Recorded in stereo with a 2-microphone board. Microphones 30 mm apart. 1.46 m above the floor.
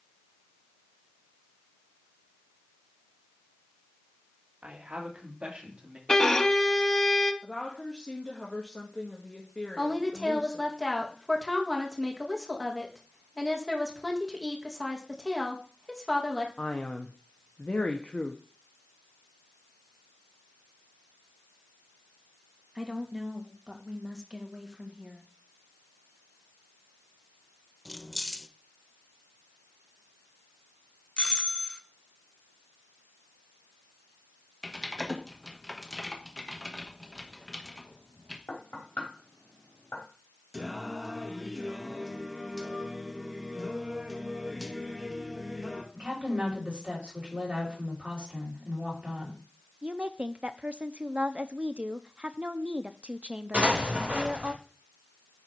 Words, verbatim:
I have a confession to make. About her seemed to hover something of the ethereal. Only the tail was left out, for Tom wanted to make a whistle of it, and as there was plenty to eat besides the tail, his father let Ion. Very true. I don't know, but we must get away from here. Captain mounted the steps which led out from the postern and walked on. You may think that persons who love as we do have no need of two chambers. We are all...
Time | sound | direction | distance
4.6 | a woman speaking | 60° right (ahead or behind) | 1.8 m
6.1 | a violin | 25° left (ahead or behind) | 0.7 m
7.4 | a woman speaking | 35° left (ahead or behind) | 1.8 m
9.8 | a woman speaking | 5° left (ahead or behind) | 2 m
16.6 | a man speaking | 55° left (ahead or behind) | 0.9 m
22.8 | a woman speaking | 15° right (ahead or behind) | 1.9 m
27.9 | keys jangling | 20° left (ahead or behind) | 0.7 m
31.2 | a doorbell | 40° left (ahead or behind) | 0.6 m
34.6 | typing on a keyboard | 15° left (ahead or behind) | 1.2 m
38.5 | knocking | 85° left | 3 m
40.5 | singing | 15° right (ahead or behind) | 1.5 m
45.9 | a woman speaking | 40° right (ahead or behind) | 4.5 m
49.8 | a woman speaking | 45° right (ahead or behind) | 0.7 m
53.5 | an explosion | 55° right (ahead or behind) | 4.5 m